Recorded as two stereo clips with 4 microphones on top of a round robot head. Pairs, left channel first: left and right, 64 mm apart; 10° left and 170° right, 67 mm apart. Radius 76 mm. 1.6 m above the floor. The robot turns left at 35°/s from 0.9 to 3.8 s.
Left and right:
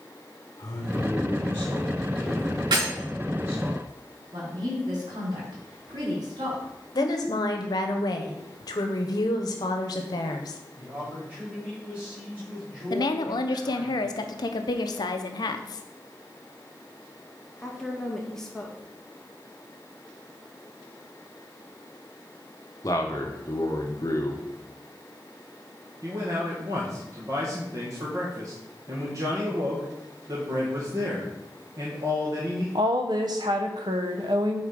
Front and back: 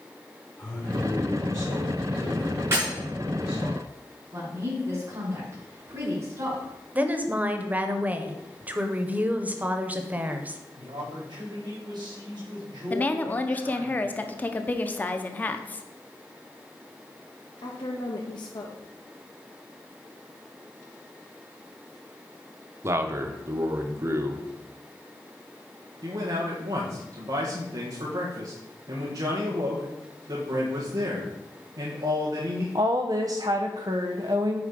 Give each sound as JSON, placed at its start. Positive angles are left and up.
{"t": 0.6, "sound": "a man speaking", "azimuth_deg": 75, "distance_m": 2.0}
{"t": 2.7, "sound": "breaking glass", "azimuth_deg": -110, "distance_m": 4.5}
{"t": 4.3, "sound": "a woman speaking", "azimuth_deg": -115, "distance_m": 4.5}
{"t": 7.0, "sound": "a woman speaking", "azimuth_deg": 120, "distance_m": 1.0}
{"t": 10.8, "sound": "a man speaking", "azimuth_deg": -160, "distance_m": 4.5}
{"t": 12.9, "sound": "a woman speaking", "azimuth_deg": 75, "distance_m": 0.8}
{"t": 17.6, "sound": "a woman speaking", "azimuth_deg": 5, "distance_m": 2.0}
{"t": 22.8, "sound": "a man speaking", "azimuth_deg": 140, "distance_m": 0.9}
{"t": 26.0, "sound": "a man speaking", "azimuth_deg": -135, "distance_m": 1.6}
{"t": 32.8, "sound": "a woman speaking", "azimuth_deg": -125, "distance_m": 0.8}